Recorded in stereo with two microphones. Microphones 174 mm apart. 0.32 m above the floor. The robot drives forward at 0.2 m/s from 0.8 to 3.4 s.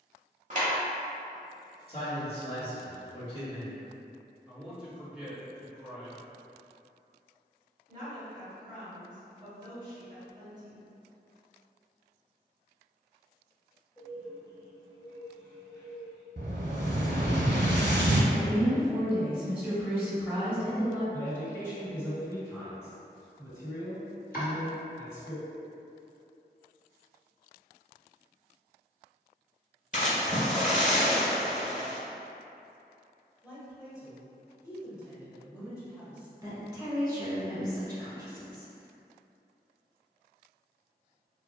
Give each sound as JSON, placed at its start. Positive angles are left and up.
{"t": 0.5, "sound": "a clap", "side_deg": -45, "distance_m": 0.9}
{"t": 1.9, "sound": "a man speaking", "side_deg": 35, "distance_m": 1.2}
{"t": 4.5, "sound": "a man speaking", "side_deg": -5, "distance_m": 0.9}
{"t": 7.9, "sound": "a woman speaking", "side_deg": -25, "distance_m": 1.9}
{"t": 14.0, "sound": "a bird", "side_deg": 15, "distance_m": 1.0}
{"t": 16.4, "sound": "an explosion", "side_deg": -75, "distance_m": 0.5}
{"t": 18.3, "sound": "a woman speaking", "side_deg": -10, "distance_m": 1.9}
{"t": 21.1, "sound": "a man speaking", "side_deg": 15, "distance_m": 1.9}
{"t": 24.3, "sound": "chopping", "side_deg": 60, "distance_m": 1.3}
{"t": 29.9, "sound": "a splash", "side_deg": 45, "distance_m": 0.6}
{"t": 33.4, "sound": "a woman speaking", "side_deg": 20, "distance_m": 1.0}
{"t": 36.4, "sound": "a woman speaking", "side_deg": -20, "distance_m": 1.1}